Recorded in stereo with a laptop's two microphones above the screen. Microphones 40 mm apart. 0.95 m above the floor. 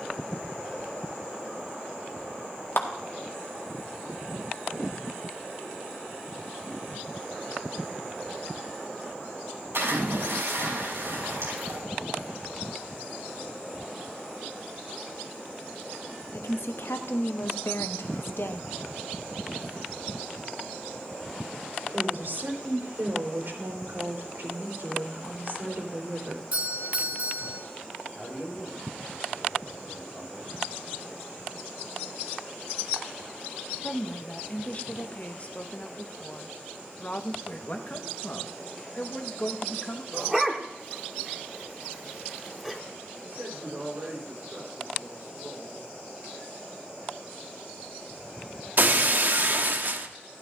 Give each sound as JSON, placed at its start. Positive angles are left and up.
{"t": 2.8, "sound": "a clap", "side_deg": 65, "distance_m": 1.7}
{"t": 9.7, "sound": "a splash", "side_deg": -80, "distance_m": 5.0}
{"t": 16.3, "sound": "a woman speaking", "side_deg": 75, "distance_m": 0.9}
{"t": 21.9, "sound": "a woman speaking", "side_deg": -60, "distance_m": 3.5}
{"t": 26.5, "sound": "a doorbell", "side_deg": -40, "distance_m": 2.5}
{"t": 28.1, "sound": "a man speaking", "side_deg": 30, "distance_m": 7.0}
{"t": 33.8, "sound": "a woman speaking", "side_deg": 35, "distance_m": 0.6}
{"t": 37.4, "sound": "a man speaking", "side_deg": 40, "distance_m": 1.2}
{"t": 40.1, "sound": "a dog barking", "side_deg": -5, "distance_m": 0.9}
{"t": 43.2, "sound": "a man speaking", "side_deg": -55, "distance_m": 3.5}
{"t": 48.8, "sound": "breaking glass", "side_deg": -50, "distance_m": 0.8}